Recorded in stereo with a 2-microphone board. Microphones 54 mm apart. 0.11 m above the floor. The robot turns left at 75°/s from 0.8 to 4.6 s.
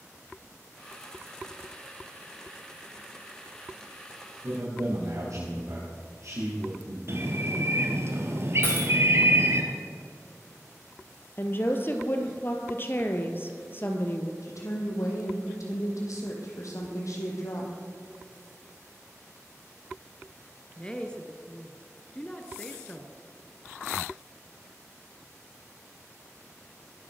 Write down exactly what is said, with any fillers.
We have done an action about sheep. And Joseph wouldn't pluck the cherries. Somebody would turn away and pretended to search for something she had dropped. Nay, said the queen, do not say so.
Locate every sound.
4.4 s a man speaking: 60° right (ahead or behind), 6 m; by 7.0 s 70° right (ahead or behind), 6 m
7.1 s a bird: 50° right (ahead or behind), 2 m
8.6 s a dropped coin: 45° left (ahead or behind), 4.5 m
11.4 s a woman speaking: 40° left (ahead or behind), 2 m
14.4 s a woman speaking: 70° left (ahead or behind), 4 m
20.8 s a woman speaking: 15° left (ahead or behind), 1.2 m